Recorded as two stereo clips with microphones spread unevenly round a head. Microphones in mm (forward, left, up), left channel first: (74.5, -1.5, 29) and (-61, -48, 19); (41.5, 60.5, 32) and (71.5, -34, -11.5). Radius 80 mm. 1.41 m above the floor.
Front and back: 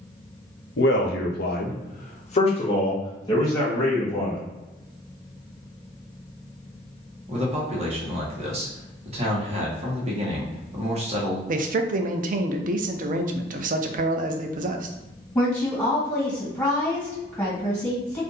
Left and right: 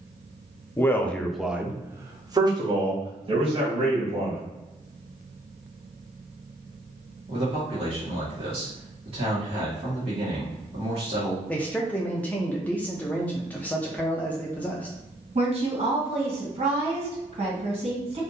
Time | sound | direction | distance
0.8 | a man speaking | 40° left | 0.8 m
7.3 | a man speaking | 115° right | 1.3 m
11.5 | a man speaking | 160° right | 0.5 m
15.3 | a woman speaking | 60° right | 1.8 m